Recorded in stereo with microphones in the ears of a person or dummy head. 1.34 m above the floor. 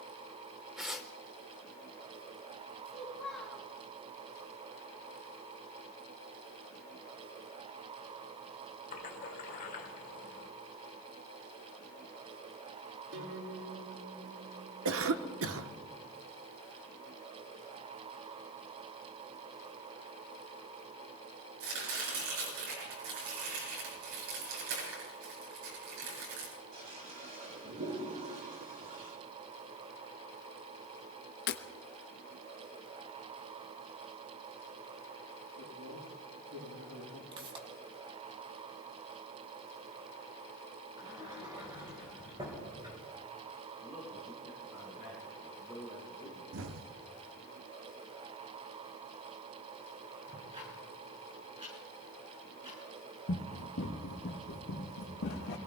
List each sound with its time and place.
0.8 s tearing paper: centre (ahead or behind), 1.1 m
2.9 s a child speaking: centre (ahead or behind), 5 m
8.9 s a splash: 40° left (ahead or behind), 1.4 m
13.1 s a guitar: 70° right (ahead or behind), 9 m
14.8 s a cough: 70° right (ahead or behind), 1.2 m
21.6 s chopping: 85° right, 8.5 m
26.7 s a toilet flushing: 45° right (ahead or behind), 3.5 m
31.5 s breaking glass: 55° left (ahead or behind), 1.0 m
35.6 s a man speaking: 70° right (ahead or behind), 8 m
37.3 s a pop: 25° right (ahead or behind), 2 m
41.0 s a sliding door: 20° right (ahead or behind), 4.5 m
43.8 s a man speaking: 5° right (ahead or behind), 6.5 m
46.5 s an explosion: 65° right (ahead or behind), 0.8 m
50.3 s ticking: 25° right (ahead or behind), 8 m
53.3 s running footsteps: 50° left (ahead or behind), 2.5 m; by 55.6 s 55° left (ahead or behind), 3.5 m